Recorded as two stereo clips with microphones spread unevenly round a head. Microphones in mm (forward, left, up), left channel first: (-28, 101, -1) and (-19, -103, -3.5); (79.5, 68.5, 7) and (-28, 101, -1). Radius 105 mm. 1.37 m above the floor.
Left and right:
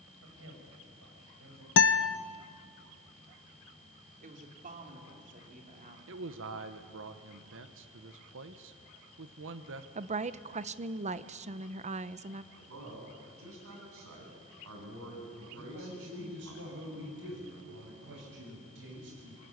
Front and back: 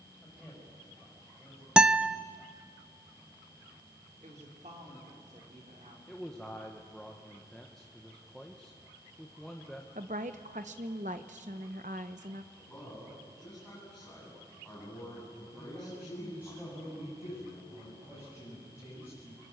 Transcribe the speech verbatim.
It was I that brought him thence to this place with one vessel. A bright, questioning light shone in her eyes, and a above, just out of sight, our Lord embraced. As we discover we differ on a question of taste,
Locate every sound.
0.2 s a man speaking: 105° right, 8 m
1.8 s a guitar: 85° left, 0.8 m
4.2 s a woman speaking: 135° right, 3.5 m
6.1 s a man speaking: 105° right, 1.5 m
9.9 s a woman speaking: 145° right, 0.8 m
12.5 s a man speaking: 105° right, 9.5 m
15.5 s a man speaking: 115° right, 7.5 m